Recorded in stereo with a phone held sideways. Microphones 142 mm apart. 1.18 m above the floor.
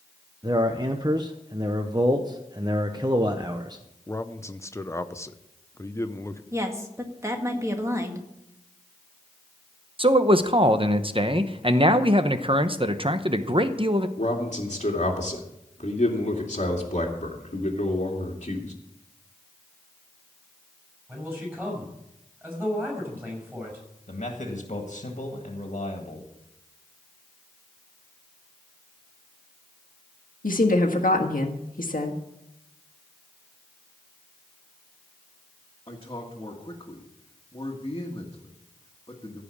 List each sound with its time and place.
0.4 s a man speaking: 30° right (ahead or behind), 0.8 m
4.1 s a man speaking: 20° left (ahead or behind), 0.7 m
6.5 s a woman speaking: 20° right (ahead or behind), 1.8 m
10.0 s a man speaking: 40° right (ahead or behind), 0.8 m
14.2 s a man speaking: 55° left (ahead or behind), 2.5 m
21.1 s a man speaking: 15° right (ahead or behind), 6.5 m
24.1 s a man speaking: 60° left (ahead or behind), 1.8 m
30.4 s a woman speaking: 75° left (ahead or behind), 1.6 m
35.9 s a man speaking: 30° left (ahead or behind), 1.6 m